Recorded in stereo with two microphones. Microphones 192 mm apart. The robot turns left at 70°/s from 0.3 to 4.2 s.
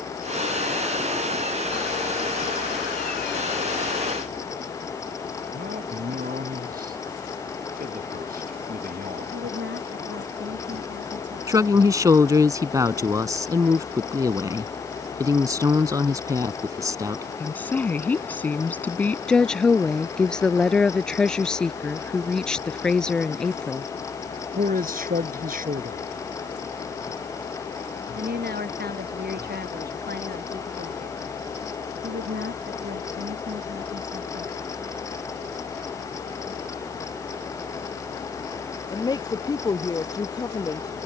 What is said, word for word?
Shrugging his shoulders, he bowed to us and moved quickly away, hitting the stones on his path with his stout. And say, he seems to be... Judge Howe gives the letter of a treasure seeker who reached the Fraser in April. Horace shrugged his shoulder. The new network found that the weary travelers were finding out people in the paper. It was not that there was anything about himself. It makes the people here through Covenant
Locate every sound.
5.5 s a man speaking: 50° right (ahead or behind)
9.3 s a woman speaking: 75° right (ahead or behind)
11.5 s a woman speaking: 15° right (ahead or behind)
17.4 s a woman speaking: 10° left (ahead or behind)
19.3 s a woman speaking: 5° left (ahead or behind)
24.6 s a man speaking: 50° right (ahead or behind)
28.1 s a woman speaking: 55° right (ahead or behind)
32.0 s a woman speaking: 80° right
38.9 s a woman speaking: 20° left (ahead or behind)